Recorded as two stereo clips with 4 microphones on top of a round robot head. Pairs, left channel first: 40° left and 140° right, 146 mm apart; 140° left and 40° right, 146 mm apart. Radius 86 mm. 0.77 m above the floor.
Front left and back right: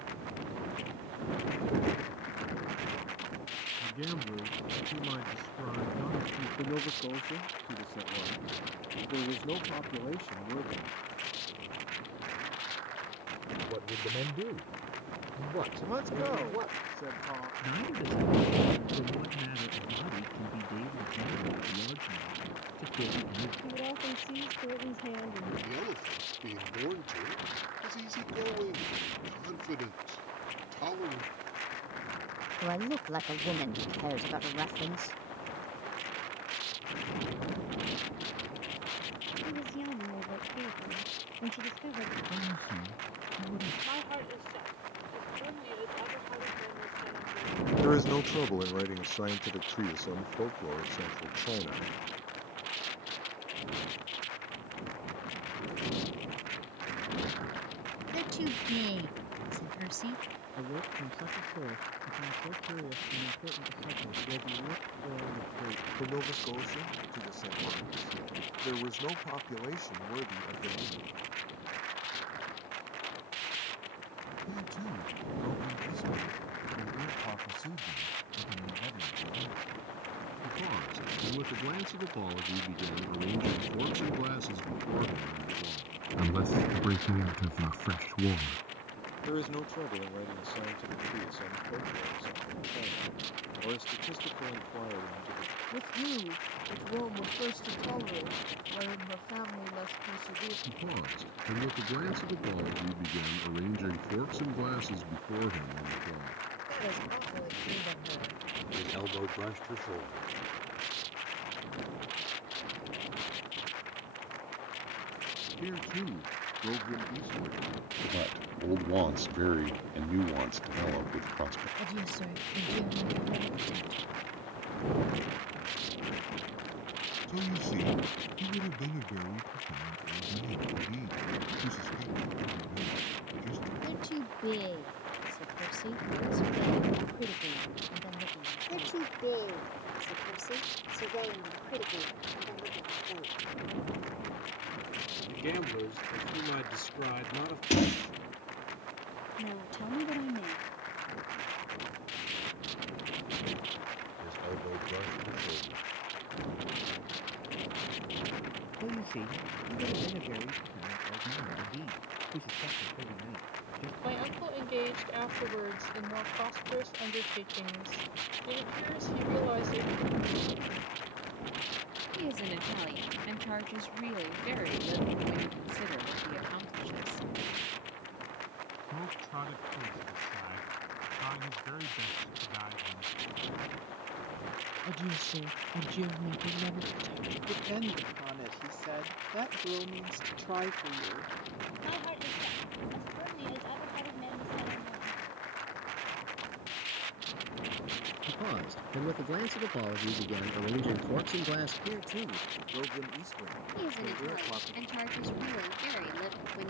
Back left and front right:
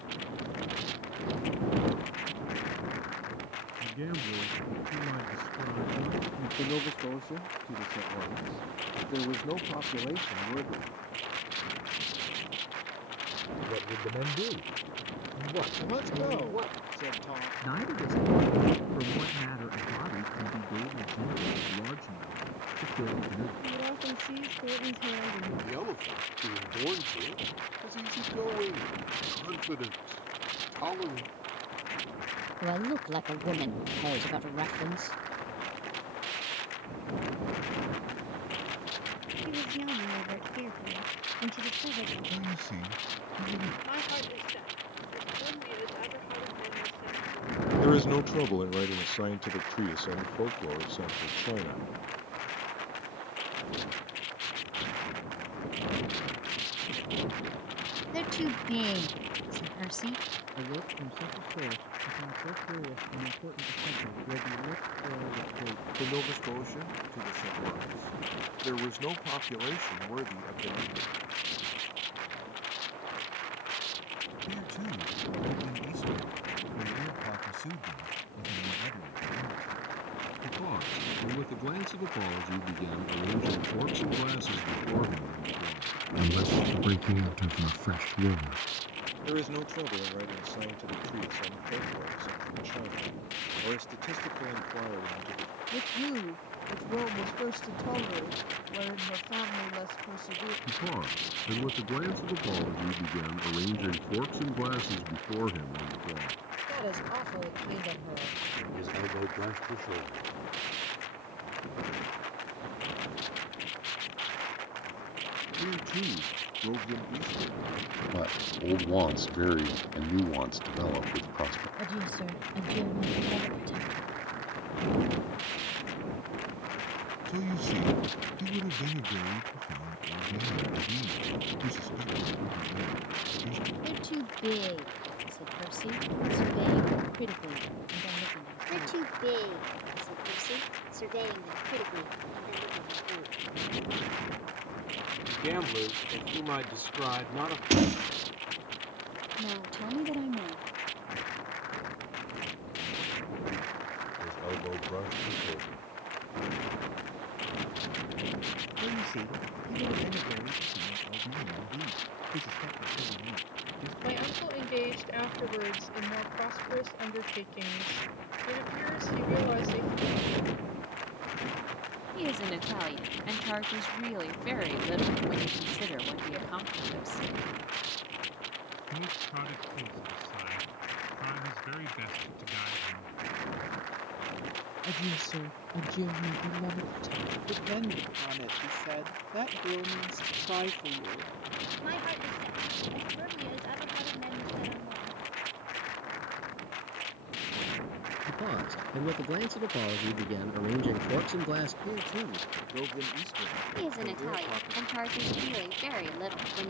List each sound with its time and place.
3.8 s a man speaking: 50° right
6.6 s a man speaking: 85° left
13.7 s a man speaking: 90° right
15.8 s a man speaking: 150° left
17.6 s a man speaking: 70° left
23.6 s a woman speaking: 10° right
25.6 s a man speaking: 115° right
32.6 s a woman speaking: 75° right
39.5 s a woman speaking: 5° right
42.3 s a man speaking: 40° right
43.8 s a woman speaking: 170° left
47.8 s a man speaking: 100° left
58.1 s a woman speaking: 135° right
60.6 s a man speaking: 85° right
66.0 s a man speaking: 80° left
74.5 s a man speaking: 100° left
80.4 s a man speaking: 175° right
86.2 s a man speaking: 65° right
89.2 s a man speaking: 10° right
95.7 s a woman speaking: 90° left
100.7 s a man speaking: 145° right
106.7 s a woman speaking: 15° left
108.8 s a man speaking: 50° right
115.6 s a man speaking: 40° right
118.1 s a man speaking: 170° right
121.8 s a woman speaking: 120° right
127.3 s a man speaking: straight ahead
133.8 s a woman speaking: 90° left
138.7 s a woman speaking: 30° right
145.3 s a man speaking: 40° left
147.7 s a door slam: straight ahead
149.4 s a woman speaking: 5° left
154.2 s a man speaking: 150° right
158.8 s a man speaking: 40° right
164.0 s a woman speaking: 170° left
172.2 s a woman speaking: 125° right
178.9 s a man speaking: 155° left
184.8 s a woman speaking: 160° right
187.5 s a woman speaking: 85° right
191.8 s a woman speaking: 10° right
198.3 s a man speaking: 90° right
201.8 s a man speaking: 85° right
203.8 s a woman speaking: 45° left